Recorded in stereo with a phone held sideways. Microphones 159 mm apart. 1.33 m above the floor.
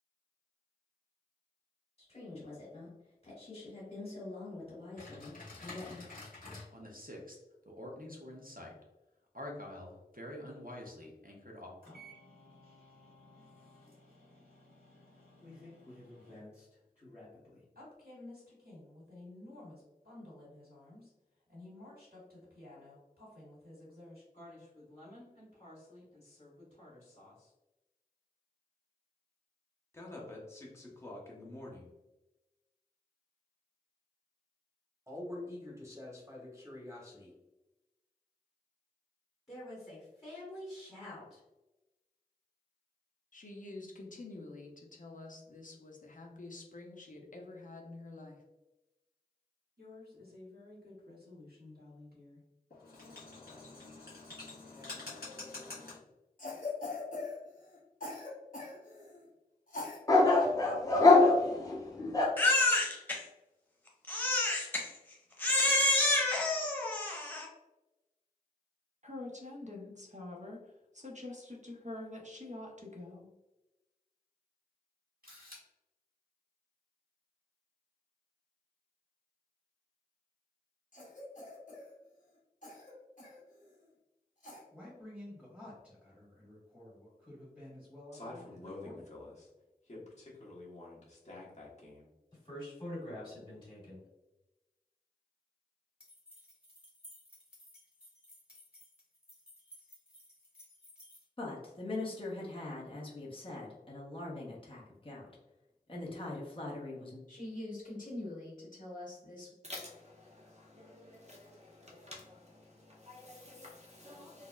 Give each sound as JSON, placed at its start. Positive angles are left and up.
{"t": 2.0, "sound": "a woman speaking", "side_deg": 40, "distance_m": 1.9}
{"t": 5.0, "sound": "typing on a keyboard", "side_deg": 60, "distance_m": 1.7}
{"t": 6.7, "sound": "a man speaking", "side_deg": -65, "distance_m": 0.7}
{"t": 11.8, "sound": "a microwave", "side_deg": -80, "distance_m": 1.6}
{"t": 15.4, "sound": "a man speaking", "side_deg": 20, "distance_m": 1.1}
{"t": 17.8, "sound": "a woman speaking", "side_deg": -85, "distance_m": 1.9}
{"t": 24.3, "sound": "a woman speaking", "side_deg": 40, "distance_m": 1.5}
{"t": 29.9, "sound": "a man speaking", "side_deg": 20, "distance_m": 0.9}
{"t": 35.1, "sound": "a man speaking", "side_deg": -20, "distance_m": 1.1}
{"t": 39.5, "sound": "a woman speaking", "side_deg": 20, "distance_m": 1.2}
{"t": 43.3, "sound": "a woman speaking", "side_deg": 55, "distance_m": 0.6}
{"t": 49.8, "sound": "a woman speaking", "side_deg": -85, "distance_m": 1.3}
{"t": 52.7, "sound": "writing", "side_deg": 75, "distance_m": 1.4}
{"t": 56.4, "sound": "a cough", "side_deg": 70, "distance_m": 0.8}
{"t": 60.1, "sound": "a dog barking", "side_deg": 20, "distance_m": 0.7}
{"t": 62.4, "sound": "a baby crying", "side_deg": 10, "distance_m": 0.6}
{"t": 69.0, "sound": "a woman speaking", "side_deg": -50, "distance_m": 0.6}
{"t": 75.2, "sound": "a camera shutter", "side_deg": -70, "distance_m": 1.9}
{"t": 80.9, "sound": "a cough", "side_deg": 55, "distance_m": 1.4}
{"t": 84.7, "sound": "a man speaking", "side_deg": 0, "distance_m": 1.2}
{"t": 88.1, "sound": "a man speaking", "side_deg": 45, "distance_m": 1.1}
{"t": 92.3, "sound": "a man speaking", "side_deg": 30, "distance_m": 2.0}
{"t": 96.0, "sound": "keys jangling", "side_deg": -5, "distance_m": 1.1}
{"t": 101.4, "sound": "a woman speaking", "side_deg": 35, "distance_m": 0.9}
{"t": 107.3, "sound": "a woman speaking", "side_deg": 60, "distance_m": 1.6}
{"t": 109.6, "sound": "dishes clattering", "side_deg": -45, "distance_m": 0.6}